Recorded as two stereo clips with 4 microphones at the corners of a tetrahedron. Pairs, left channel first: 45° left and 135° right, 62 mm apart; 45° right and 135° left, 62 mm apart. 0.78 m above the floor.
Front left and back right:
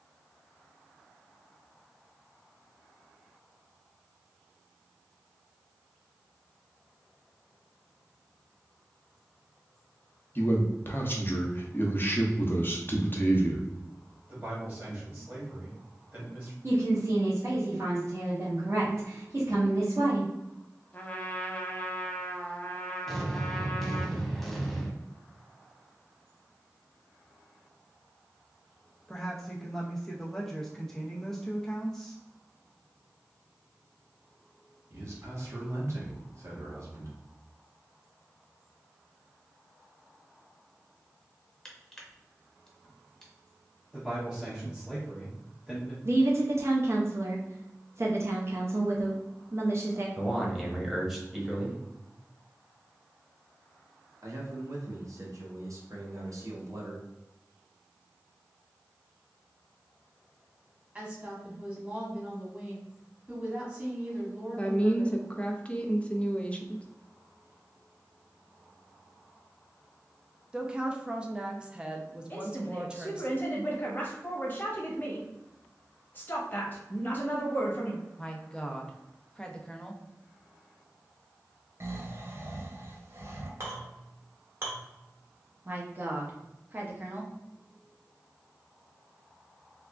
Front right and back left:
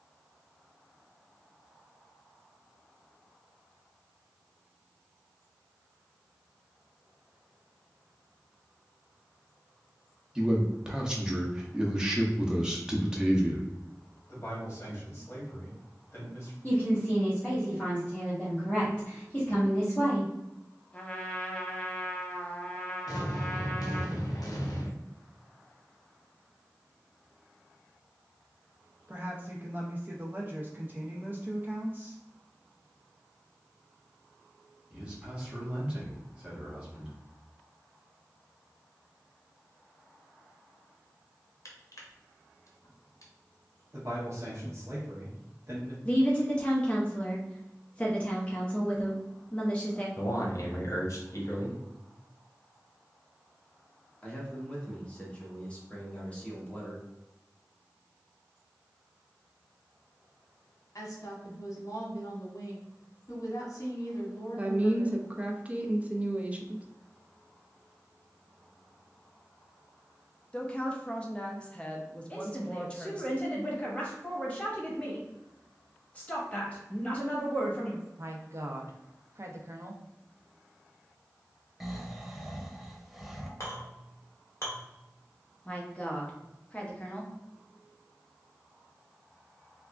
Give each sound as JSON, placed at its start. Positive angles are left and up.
{"t": 10.3, "sound": "a man speaking", "azimuth_deg": 65, "distance_m": 0.8}
{"t": 14.3, "sound": "a man speaking", "azimuth_deg": -80, "distance_m": 1.9}
{"t": 16.6, "sound": "a woman speaking", "azimuth_deg": -110, "distance_m": 1.3}
{"t": 20.9, "sound": "a trumpet", "azimuth_deg": 5, "distance_m": 0.7}
{"t": 23.1, "sound": "an explosion", "azimuth_deg": -45, "distance_m": 0.9}
{"t": 29.1, "sound": "a woman speaking", "azimuth_deg": 125, "distance_m": 0.6}
{"t": 34.9, "sound": "a man speaking", "azimuth_deg": -155, "distance_m": 1.2}
{"t": 41.6, "sound": "crushing", "azimuth_deg": -35, "distance_m": 0.8}
{"t": 43.9, "sound": "a man speaking", "azimuth_deg": 135, "distance_m": 1.0}
{"t": 46.0, "sound": "a woman speaking", "azimuth_deg": -110, "distance_m": 0.6}
{"t": 50.2, "sound": "a man speaking", "azimuth_deg": -50, "distance_m": 1.0}
{"t": 54.2, "sound": "a man speaking", "azimuth_deg": -115, "distance_m": 1.2}
{"t": 61.0, "sound": "a woman speaking", "azimuth_deg": -65, "distance_m": 1.4}
{"t": 64.6, "sound": "a woman speaking", "azimuth_deg": 95, "distance_m": 0.5}
{"t": 70.5, "sound": "a woman speaking", "azimuth_deg": -85, "distance_m": 0.5}
{"t": 72.3, "sound": "a woman speaking", "azimuth_deg": 10, "distance_m": 1.0}
{"t": 78.2, "sound": "a woman speaking", "azimuth_deg": 120, "distance_m": 0.6}
{"t": 81.8, "sound": "snoring", "azimuth_deg": -140, "distance_m": 0.7}
{"t": 83.6, "sound": "a clink", "azimuth_deg": -85, "distance_m": 1.3}
{"t": 85.7, "sound": "a woman speaking", "azimuth_deg": -100, "distance_m": 0.8}